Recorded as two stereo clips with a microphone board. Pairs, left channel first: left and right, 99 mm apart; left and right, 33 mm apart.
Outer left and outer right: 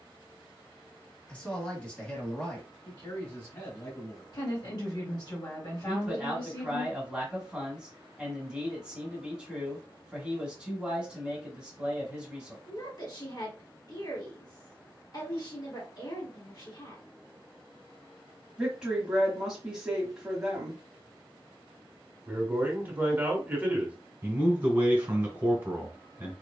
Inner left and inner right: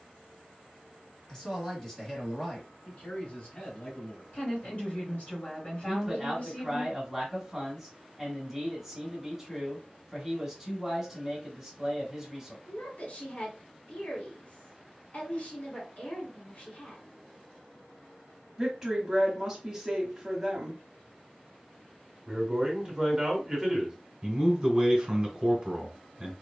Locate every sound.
1.3 s a man speaking: 10° left (ahead or behind), 1.4 m
2.9 s a man speaking: 30° left (ahead or behind), 1.7 m
4.3 s a woman speaking: 35° left (ahead or behind), 2 m
5.8 s a man speaking: 10° right (ahead or behind), 1.5 m
12.7 s a woman speaking: 45° left (ahead or behind), 1.5 m
18.6 s a woman speaking: 10° right (ahead or behind), 1.0 m
22.3 s a man speaking: 25° right (ahead or behind), 1.1 m
24.2 s a man speaking: 25° right (ahead or behind), 1.2 m